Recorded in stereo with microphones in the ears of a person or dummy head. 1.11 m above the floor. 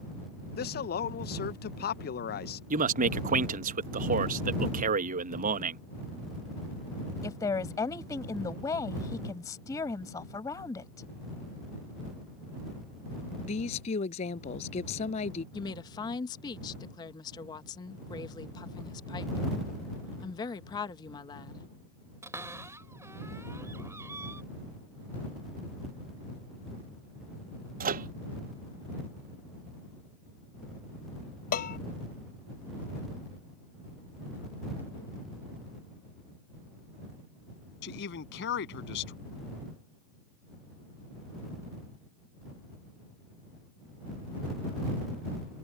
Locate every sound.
0.6 s a man speaking: 50° left (ahead or behind)
2.7 s a man speaking: 40° right (ahead or behind)
7.2 s a woman speaking: 15° left (ahead or behind)
13.4 s a woman speaking: 40° left (ahead or behind)
15.5 s a woman speaking: 20° left (ahead or behind)
22.2 s a cupboard door: 10° right (ahead or behind)
27.8 s a microwave: 45° right (ahead or behind)
31.5 s a bell: 50° left (ahead or behind)
37.8 s a man speaking: 65° left (ahead or behind)